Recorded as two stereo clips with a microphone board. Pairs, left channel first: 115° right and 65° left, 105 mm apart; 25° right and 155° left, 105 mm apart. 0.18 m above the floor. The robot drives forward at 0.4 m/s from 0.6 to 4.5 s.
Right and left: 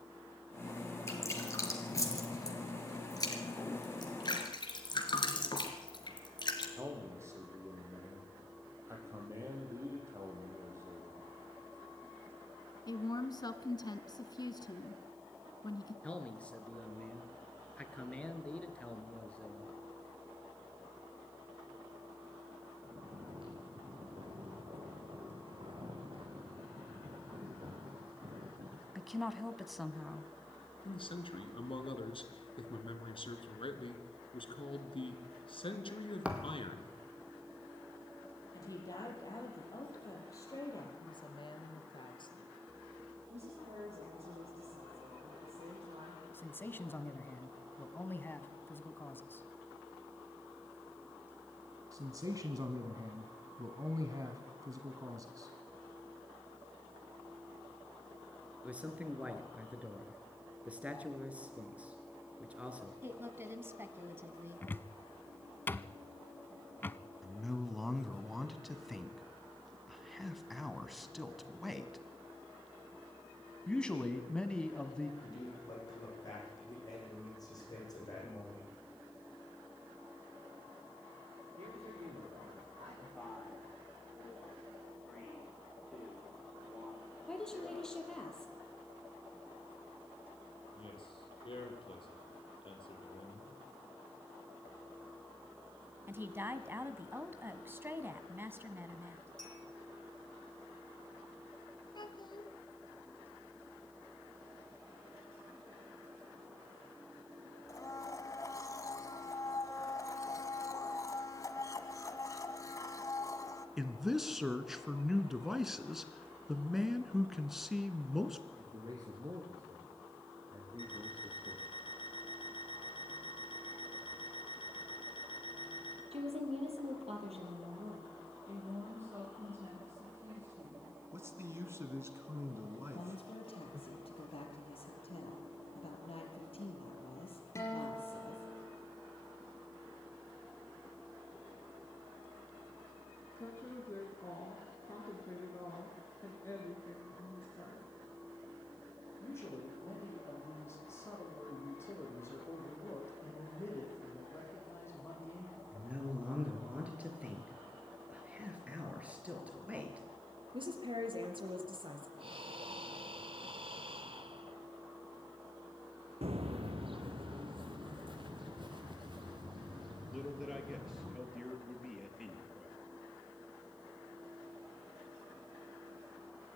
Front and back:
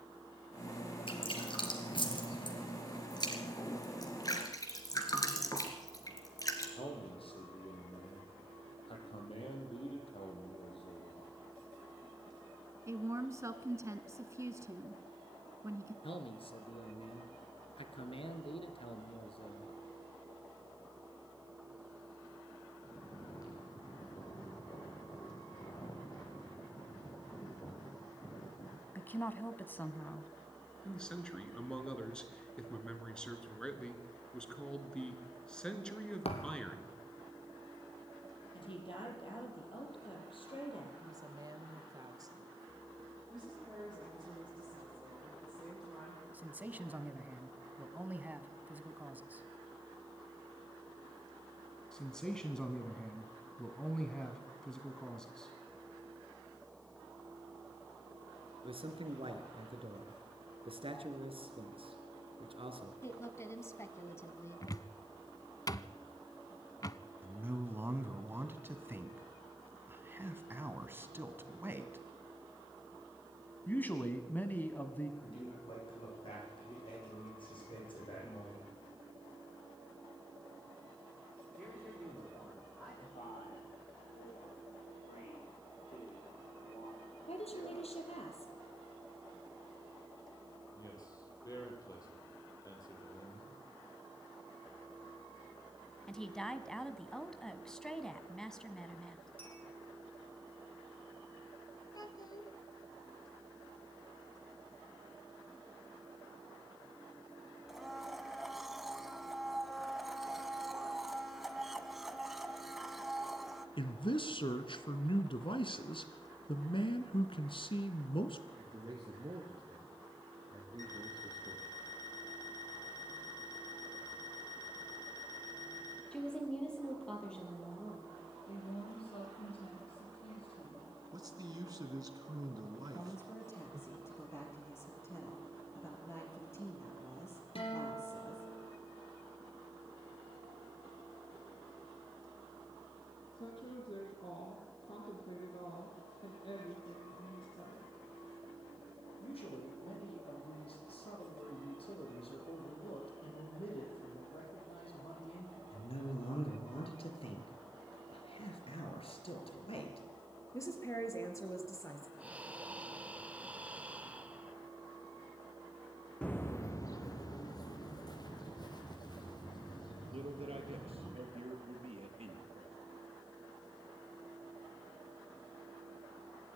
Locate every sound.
1.1 s dripping: 50° right, 3.5 m; by 6.7 s 75° right, 3 m
6.8 s a man speaking: 5° left, 5.5 m
12.9 s a woman speaking: 150° right, 1.5 m
16.0 s a man speaking: 35° right, 2 m
22.8 s snoring: 30° left, 4 m
28.9 s a woman speaking: 20° right, 1.0 m
30.8 s a man speaking: 100° right, 2.5 m
36.2 s a thud: 10° right, 2.0 m
38.5 s a woman speaking: 55° right, 5.5 m
41.0 s a woman speaking: 150° right, 3 m
43.3 s a woman speaking: 70° left, 7 m
46.3 s a man speaking: 150° right, 1.2 m
51.9 s a man speaking: 55° left, 1.6 m
58.6 s a man speaking: 145° left, 2.5 m
63.0 s a woman speaking: 20° left, 1.4 m
64.6 s a cupboard door: 50° right, 0.5 m
67.2 s a man speaking: 160° left, 1.5 m
73.7 s a man speaking: 50° right, 1.4 m
75.2 s a man speaking: 60° right, 10 m
81.6 s a man speaking: 75° left, 8.5 m
83.2 s a man speaking: 25° right, 9.5 m
87.3 s a woman speaking: 30° right, 4.5 m
90.8 s a man speaking: 75° right, 5.5 m
96.1 s a woman speaking: 50° left, 1.3 m
99.4 s a clink: 130° left, 5.5 m
102.0 s a child speaking: 70° right, 2.0 m
107.7 s a blender: 115° right, 1.1 m
113.8 s a man speaking: 20° right, 1.7 m
118.6 s a man speaking: 115° left, 3 m
120.8 s an alarm clock: 75° right, 3.5 m
126.1 s a woman speaking: 60° left, 4.5 m
128.5 s a woman speaking: straight ahead, 6 m
131.1 s a man speaking: 125° left, 2 m
132.8 s a woman speaking: 85° right, 4 m
137.6 s a guitar: 50° right, 4 m
143.4 s a woman speaking: 50° right, 3 m
149.2 s a man speaking: 45° right, 7.5 m
155.7 s a man speaking: 10° right, 3.5 m
160.5 s a woman speaking: 35° left, 3.5 m
162.2 s breathing: 80° left, 0.8 m
166.2 s footsteps: 60° left, 0.5 m; by 171.1 s 25° left, 6.5 m
170.1 s a man speaking: 150° left, 4 m